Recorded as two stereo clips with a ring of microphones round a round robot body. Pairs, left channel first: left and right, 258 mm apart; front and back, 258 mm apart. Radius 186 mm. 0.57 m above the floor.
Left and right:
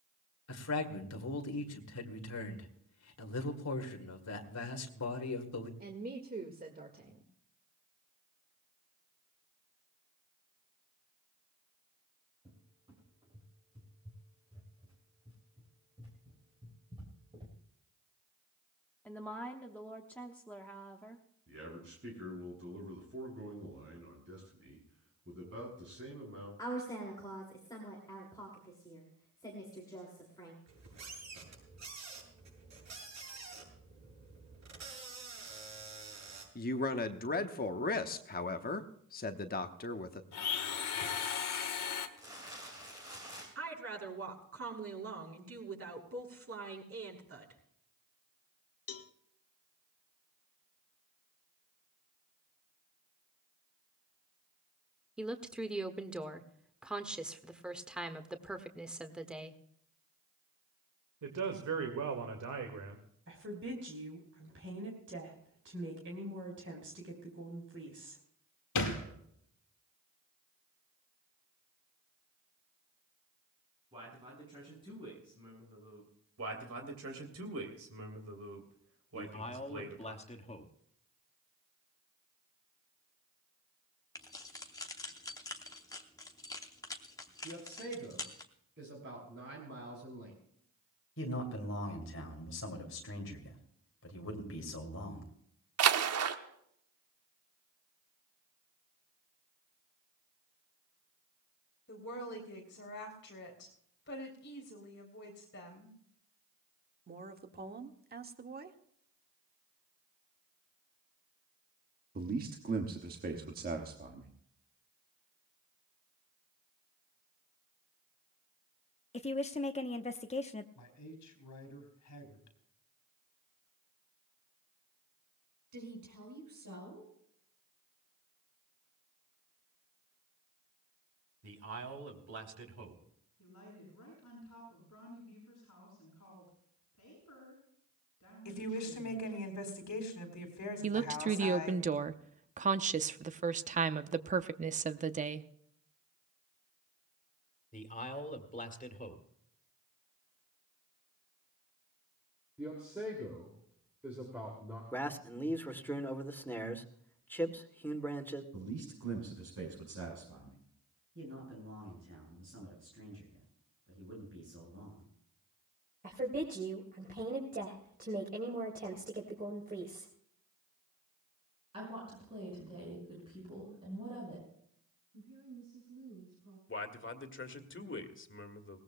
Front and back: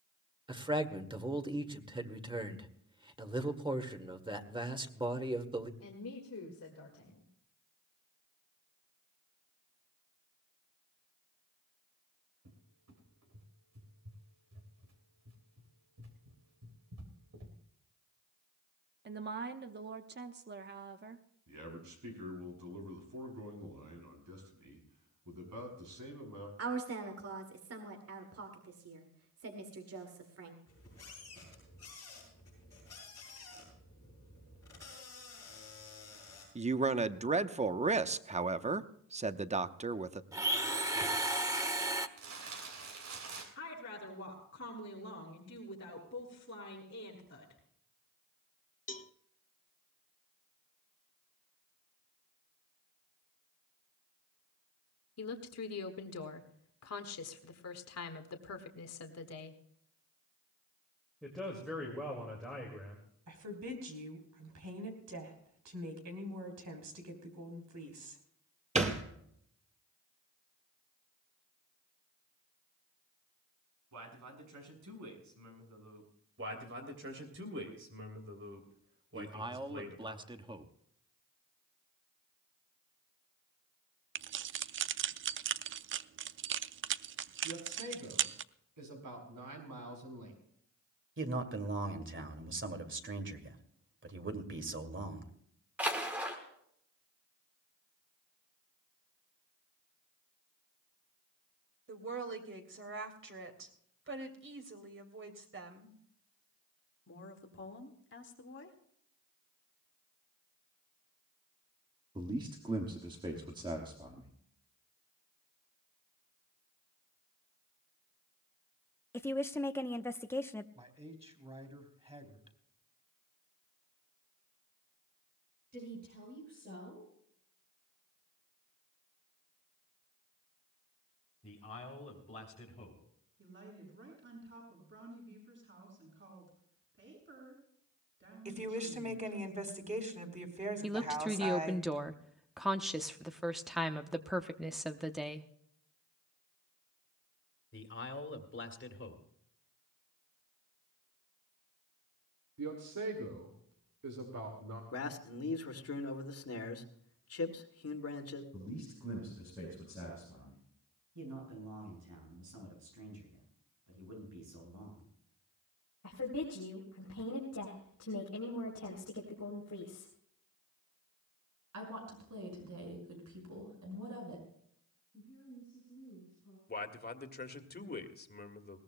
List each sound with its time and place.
0.5 s a man speaking: 110° left, 1.9 m
5.8 s a woman speaking: 35° right, 1.7 m
12.4 s a cupboard door: 165° right, 3 m
19.1 s a woman speaking: 170° left, 0.9 m
21.5 s a man speaking: 150° right, 5.5 m
26.6 s a woman speaking: 165° left, 2.0 m
30.7 s a squeak: 80° right, 8 m
36.5 s a man speaking: 125° left, 0.9 m
40.3 s a blender: 100° left, 1.3 m
42.2 s crumpling: 170° right, 3 m
43.5 s a woman speaking: 60° right, 6.5 m
48.9 s a cowbell: 60° left, 1.0 m
55.2 s a woman speaking: 5° right, 1.5 m
61.2 s a man speaking: 90° right, 1.8 m
63.3 s a woman speaking: 145° right, 4 m
68.8 s a thud: 115° left, 2.5 m
73.9 s a man speaking: 165° right, 7 m
76.4 s a man speaking: 130° right, 3 m
79.1 s a man speaking: 125° left, 1.1 m
84.2 s keys jangling: 165° left, 0.5 m
87.4 s a man speaking: 150° right, 5.5 m
91.2 s a man speaking: 140° left, 2 m
95.8 s a splash: 95° right, 1.0 m
101.9 s a woman speaking: 145° left, 3.5 m
107.1 s a woman speaking: 45° right, 1.6 m
112.2 s a man speaking: 115° right, 1.2 m
119.1 s a woman speaking: 70° left, 0.7 m
120.8 s a man speaking: 115° left, 4 m
125.7 s a woman speaking: 115° right, 10 m
131.4 s a man speaking: 70° right, 3 m
133.4 s a woman speaking: 140° left, 7.5 m
138.4 s a woman speaking: 115° left, 3.5 m
140.8 s a woman speaking: 90° right, 0.6 m
147.7 s a man speaking: 35° left, 2 m
152.6 s a man speaking: 175° right, 1.9 m
154.9 s a man speaking: 10° left, 2.0 m
158.5 s a man speaking: 100° right, 7 m
161.2 s a man speaking: 150° right, 9 m
166.0 s a woman speaking: 35° right, 3.5 m
171.7 s a woman speaking: 165° right, 5.5 m
175.1 s a woman speaking: 95° right, 8 m
176.7 s a man speaking: 50° left, 1.9 m